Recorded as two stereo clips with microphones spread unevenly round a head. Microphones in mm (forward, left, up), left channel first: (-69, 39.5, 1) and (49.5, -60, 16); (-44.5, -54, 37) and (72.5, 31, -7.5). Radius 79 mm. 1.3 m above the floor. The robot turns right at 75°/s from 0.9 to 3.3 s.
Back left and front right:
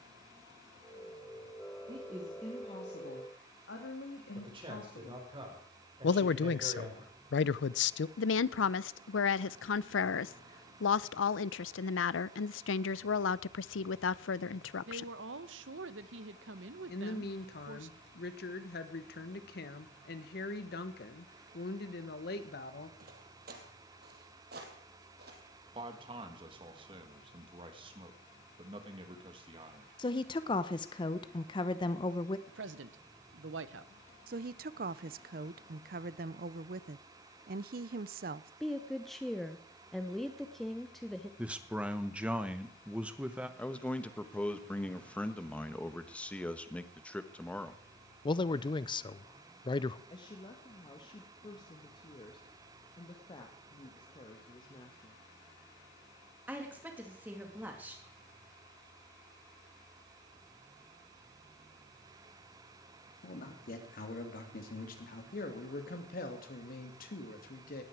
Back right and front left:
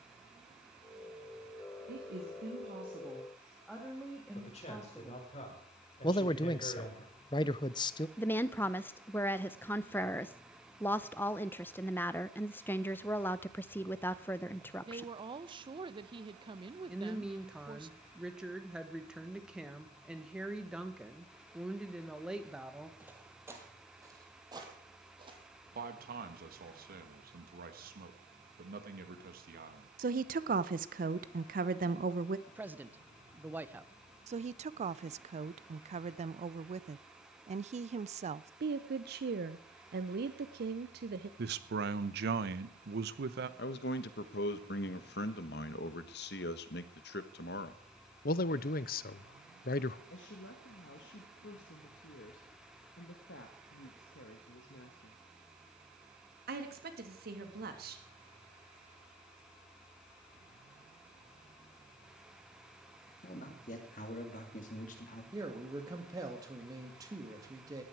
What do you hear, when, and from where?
1.9 s a woman speaking: 20° left, 2.5 m; by 5.3 s 125° left, 2.5 m
4.3 s a man speaking: 100° right, 4.5 m
6.0 s a man speaking: 150° left, 0.5 m
8.2 s a woman speaking: 140° left, 0.6 m
14.9 s a woman speaking: 25° right, 0.9 m
16.9 s a woman speaking: 115° left, 1.5 m
23.0 s footsteps: 50° right, 2.5 m; by 25.4 s 25° right, 3 m
25.8 s a man speaking: 20° left, 2 m
30.0 s a woman speaking: 75° left, 0.7 m
32.5 s a man speaking: 40° right, 0.9 m
34.3 s a woman speaking: 5° right, 0.5 m
38.6 s a woman speaking: 50° left, 0.7 m
41.4 s a man speaking: 45° left, 1.0 m
43.6 s a man speaking: 135° right, 1.1 m
48.2 s a man speaking: 170° right, 0.6 m
50.1 s a woman speaking: 160° right, 1.6 m
56.5 s a woman speaking: 40° left, 2.5 m
63.2 s a man speaking: 170° left, 3 m
65.3 s a man speaking: 105° left, 2.5 m